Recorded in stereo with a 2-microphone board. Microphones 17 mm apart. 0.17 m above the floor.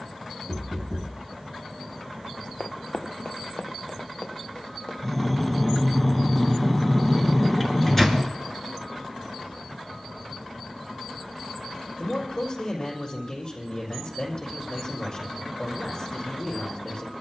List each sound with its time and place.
0.5 s knocking: 30° right (ahead or behind), 2 m
2.6 s running footsteps: 60° left (ahead or behind), 0.5 m
5.0 s breathing: 10° left (ahead or behind), 1.0 m
7.6 s a microwave: 20° left (ahead or behind), 2 m
12.0 s a man speaking: 45° left (ahead or behind), 5 m